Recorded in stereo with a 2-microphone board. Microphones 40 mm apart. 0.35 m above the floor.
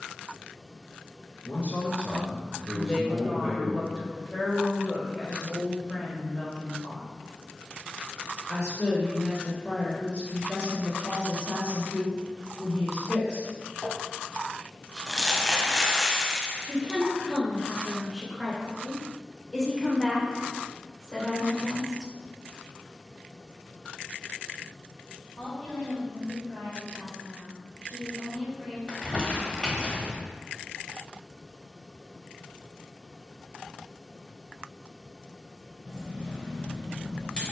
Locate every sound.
1.4 s a man speaking: 35° left (ahead or behind), 1.0 m; by 3.7 s centre (ahead or behind), 1.4 m
2.7 s a woman speaking: 25° left (ahead or behind), 1.0 m
8.5 s a woman speaking: 25° left (ahead or behind), 0.9 m
13.8 s crumpling: 5° right (ahead or behind), 0.6 m
16.7 s a woman speaking: 10° right (ahead or behind), 0.9 m
19.5 s a woman speaking: centre (ahead or behind), 1.0 m
25.4 s a woman speaking: 10° left (ahead or behind), 1.5 m
28.9 s crumpling: 25° left (ahead or behind), 1.0 m
35.9 s keys jangling: 25° left (ahead or behind), 1.0 m